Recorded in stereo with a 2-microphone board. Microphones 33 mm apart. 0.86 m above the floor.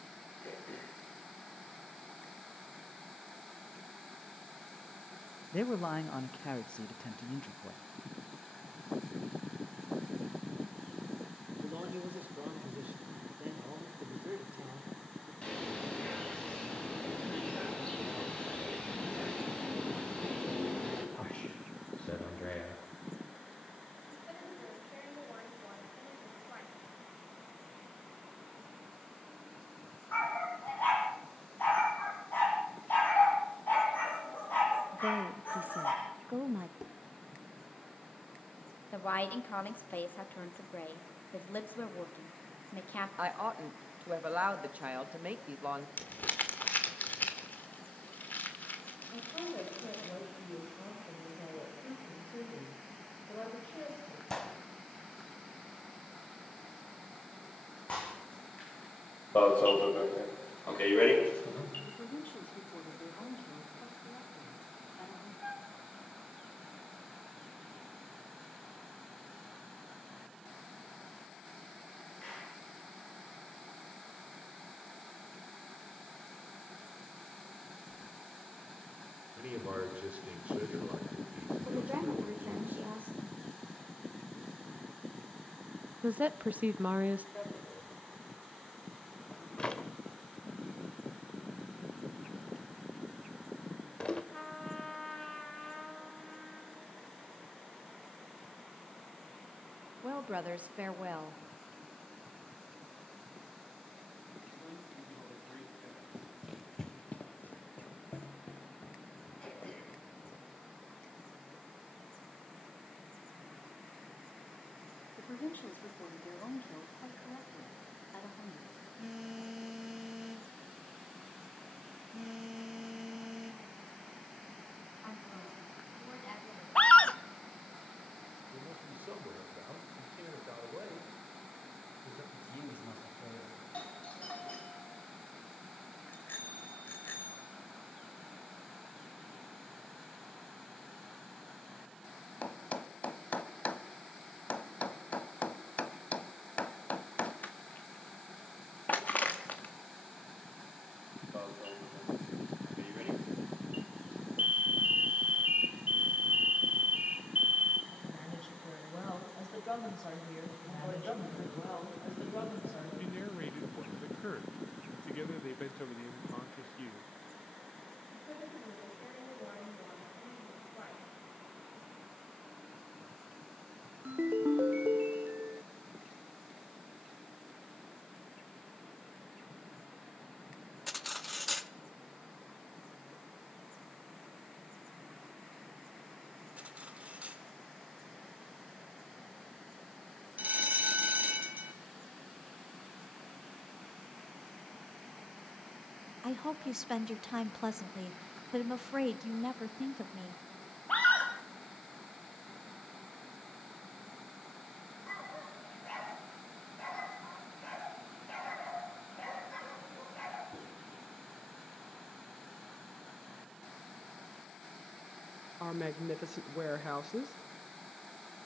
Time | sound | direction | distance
0.4 | throat clearing | 70° left (ahead or behind) | 4 m
5.5 | a man speaking | 35° left (ahead or behind) | 0.6 m
11.6 | a man speaking | 60° right (ahead or behind) | 3 m
15.4 | a bird | 30° left (ahead or behind) | 5.5 m
21.1 | a man speaking | 40° left (ahead or behind) | 3.5 m
24.1 | a woman speaking | centre (ahead or behind) | 5.5 m
30.1 | a dog barking | 70° left (ahead or behind) | 8 m
34.9 | a woman speaking | 55° right (ahead or behind) | 0.7 m
36.8 | dishes clattering | 25° right (ahead or behind) | 1.5 m
38.9 | a woman speaking | 65° left (ahead or behind) | 1.4 m
43.2 | a woman speaking | 45° right (ahead or behind) | 1.3 m
46.0 | crumpling | 60° left (ahead or behind) | 1.8 m
49.1 | a woman speaking | 45° left (ahead or behind) | 4 m
54.3 | a gunshot | 15° left (ahead or behind) | 2.0 m
57.9 | breaking glass | 35° left (ahead or behind) | 8 m
59.4 | an alarm | 60° left (ahead or behind) | 5.5 m
61.9 | a woman speaking | 60° left (ahead or behind) | 2.5 m
65.4 | a flute | 15° right (ahead or behind) | 1.2 m
72.2 | a clap | 35° left (ahead or behind) | 9.5 m
77.9 | a whoosh | 65° left (ahead or behind) | 5.5 m
79.4 | a man speaking | 40° right (ahead or behind) | 3.5 m
81.7 | a woman speaking | 75° right (ahead or behind) | 3 m
86.0 | a woman speaking | 50° right (ahead or behind) | 0.6 m
87.3 | a drawer | 30° left (ahead or behind) | 1.3 m
94.3 | a trumpet | 20° left (ahead or behind) | 2.5 m
100.0 | a woman speaking | 50° right (ahead or behind) | 1.1 m
104.4 | a man speaking | 40° left (ahead or behind) | 8.5 m
106.1 | running footsteps | 25° right (ahead or behind) | 1.4 m
109.4 | throat clearing | 45° left (ahead or behind) | 6.5 m
115.2 | a woman speaking | 70° left (ahead or behind) | 2.5 m
119.0 | a phone buzzing | 10° right (ahead or behind) | 0.8 m
125.0 | a woman speaking | 35° left (ahead or behind) | 7 m
126.8 | a scream | 35° left (ahead or behind) | 0.7 m
128.5 | a man speaking | 65° right (ahead or behind) | 3 m
132.3 | a man speaking | 85° left | 4 m
133.7 | a doorbell | 40° left (ahead or behind) | 3 m
136.1 | a bicycle bell | 85° left | 2.5 m
142.4 | a thud | 45° left (ahead or behind) | 0.9 m
147.4 | crushing | 60° left (ahead or behind) | 1.8 m
151.3 | an alarm | 55° right (ahead or behind) | 1.8 m
157.9 | a woman speaking | 25° left (ahead or behind) | 5 m
160.5 | a woman speaking | 80° left | 6 m
163.0 | a man speaking | 35° left (ahead or behind) | 0.7 m
168.1 | a woman speaking | 50° left (ahead or behind) | 6.5 m
174.1 | a ringtone | 65° right (ahead or behind) | 0.7 m
180.9 | cutlery clinking | centre (ahead or behind) | 0.7 m
186.6 | cutlery clinking | 40° right (ahead or behind) | 1.5 m
190.4 | a bell | 55° right (ahead or behind) | 1.8 m
196.2 | a woman speaking | 15° right (ahead or behind) | 1.0 m
200.9 | a scream | 45° left (ahead or behind) | 4.5 m
205.1 | a dog barking | 35° left (ahead or behind) | 8 m
210.5 | dishes clattering | 20° right (ahead or behind) | 5 m
215.6 | a woman speaking | 10° right (ahead or behind) | 0.6 m